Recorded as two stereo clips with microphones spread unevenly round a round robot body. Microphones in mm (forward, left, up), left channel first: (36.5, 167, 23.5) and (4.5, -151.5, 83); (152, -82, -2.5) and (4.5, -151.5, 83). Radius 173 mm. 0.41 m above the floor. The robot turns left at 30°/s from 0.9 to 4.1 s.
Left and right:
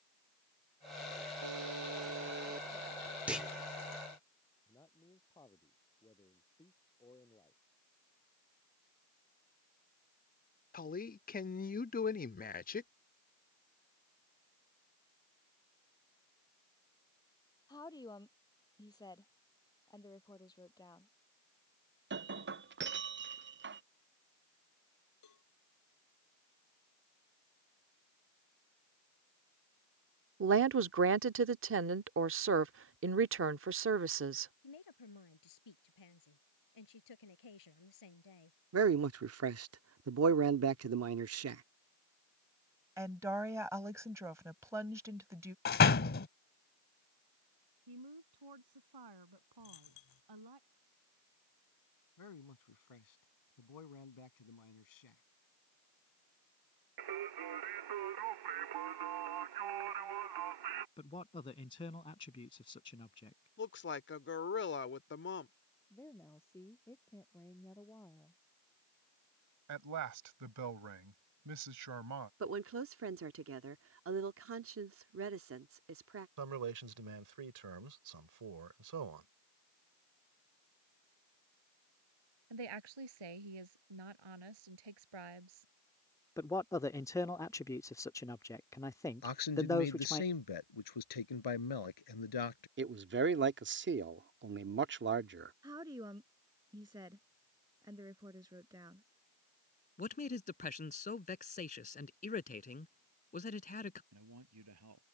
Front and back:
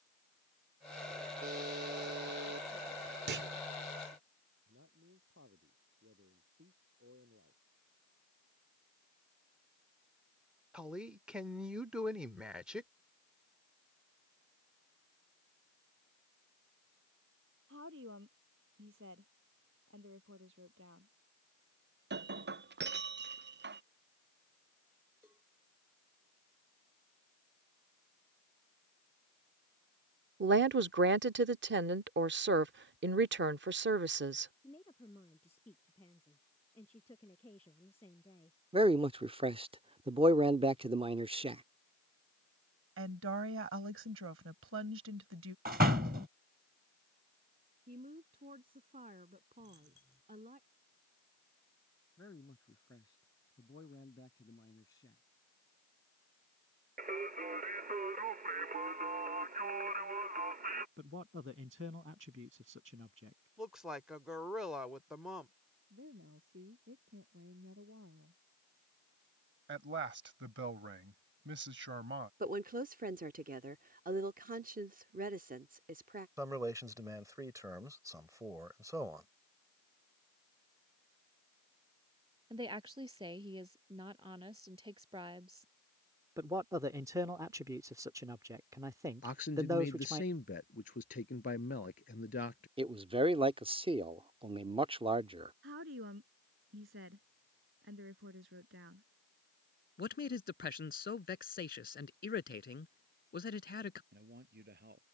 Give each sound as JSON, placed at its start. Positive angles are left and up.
{"t": 1.4, "sound": "a buzzer", "azimuth_deg": -125}
{"t": 3.3, "sound": "a clunk", "azimuth_deg": 170}
{"t": 4.7, "sound": "a man speaking", "azimuth_deg": 165}
{"t": 10.7, "sound": "a man speaking", "azimuth_deg": 80}
{"t": 17.7, "sound": "a woman speaking", "azimuth_deg": 165}
{"t": 22.1, "sound": "breaking glass", "azimuth_deg": -155}
{"t": 25.2, "sound": "a cowbell", "azimuth_deg": 125}
{"t": 30.4, "sound": "a woman speaking", "azimuth_deg": -140}
{"t": 34.6, "sound": "a woman speaking", "azimuth_deg": 105}
{"t": 38.7, "sound": "a man speaking", "azimuth_deg": -70}
{"t": 43.0, "sound": "a woman speaking", "azimuth_deg": 180}
{"t": 45.6, "sound": "a door slam", "azimuth_deg": 140}
{"t": 47.9, "sound": "a woman speaking", "azimuth_deg": -115}
{"t": 49.6, "sound": "a dropped coin", "azimuth_deg": 110}
{"t": 52.2, "sound": "a man speaking", "azimuth_deg": 90}
{"t": 57.0, "sound": "singing", "azimuth_deg": -100}
{"t": 61.0, "sound": "a man speaking", "azimuth_deg": 155}
{"t": 63.6, "sound": "a woman speaking", "azimuth_deg": 85}
{"t": 65.9, "sound": "a woman speaking", "azimuth_deg": 165}
{"t": 69.7, "sound": "a man speaking", "azimuth_deg": -135}
{"t": 72.4, "sound": "a woman speaking", "azimuth_deg": -110}
{"t": 76.4, "sound": "a man speaking", "azimuth_deg": -70}
{"t": 82.5, "sound": "a woman speaking", "azimuth_deg": -95}
{"t": 86.4, "sound": "a man speaking", "azimuth_deg": 80}
{"t": 89.2, "sound": "a man speaking", "azimuth_deg": 70}
{"t": 92.8, "sound": "a man speaking", "azimuth_deg": -70}
{"t": 95.6, "sound": "a woman speaking", "azimuth_deg": -175}
{"t": 100.0, "sound": "a man speaking", "azimuth_deg": 20}
{"t": 104.1, "sound": "a man speaking", "azimuth_deg": -140}